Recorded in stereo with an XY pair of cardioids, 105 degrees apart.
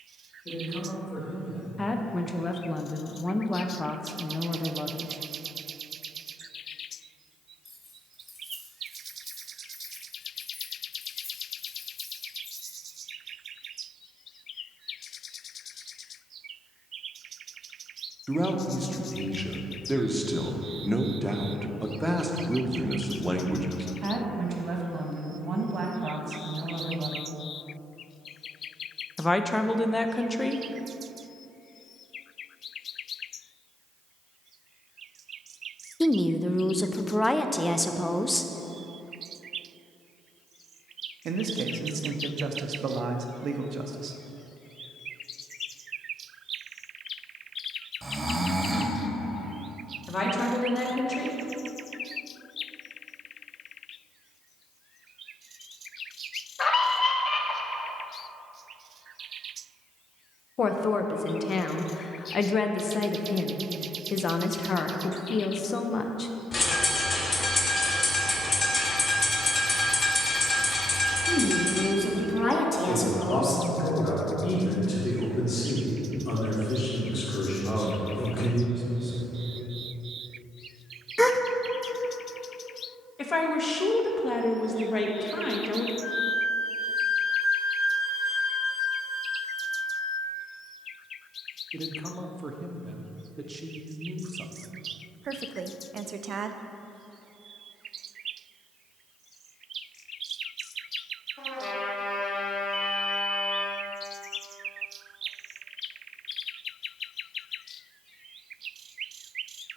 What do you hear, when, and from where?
0.5 s a man speaking: 35° left, 2.5 m
1.8 s a woman speaking: 20° left, 0.6 m
7.7 s keys jangling: 35° left, 2.5 m
18.3 s a man speaking: 10° right, 0.9 m
24.0 s a woman speaking: 50° right, 1.2 m
29.2 s a woman speaking: 10° left, 0.5 m
36.0 s a woman speaking: 10° left, 0.5 m
41.2 s a man speaking: 60° right, 0.8 m
48.0 s snoring: 25° right, 1.1 m
50.1 s a woman speaking: 40° left, 1.6 m
56.6 s a scream: 40° left, 0.9 m
60.6 s a woman speaking: 45° left, 0.7 m
66.5 s a bird: 35° left, 1.6 m
71.3 s a woman speaking: 40° left, 1.5 m
72.9 s a man speaking: 65° left, 2.5 m
77.7 s a man speaking: straight ahead, 1.1 m
81.2 s a gasp: straight ahead, 0.6 m
83.2 s a woman speaking: 40° left, 1.2 m
86.0 s a flute: 50° left, 2.5 m
91.7 s a man speaking: 25° right, 0.8 m
95.2 s a woman speaking: 55° right, 0.6 m
101.4 s a trumpet: 55° left, 2.5 m
102.7 s a ringtone: 10° left, 1.0 m